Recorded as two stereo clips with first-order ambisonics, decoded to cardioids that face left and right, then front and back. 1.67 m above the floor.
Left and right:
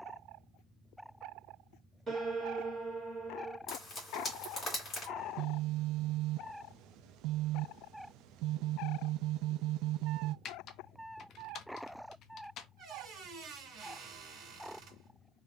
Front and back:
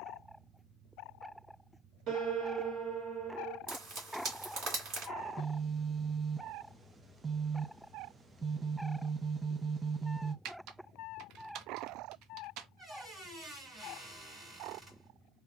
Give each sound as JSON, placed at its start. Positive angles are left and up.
{"t": 2.1, "sound": "a piano", "azimuth_deg": -160, "distance_m": 2.0}
{"t": 3.7, "sound": "frying", "azimuth_deg": 150, "distance_m": 2.5}
{"t": 5.2, "sound": "a phone buzzing", "azimuth_deg": -110, "distance_m": 0.5}
{"t": 10.4, "sound": "typing on a keyboard", "azimuth_deg": 145, "distance_m": 0.6}
{"t": 12.8, "sound": "a squeak", "azimuth_deg": -115, "distance_m": 2.0}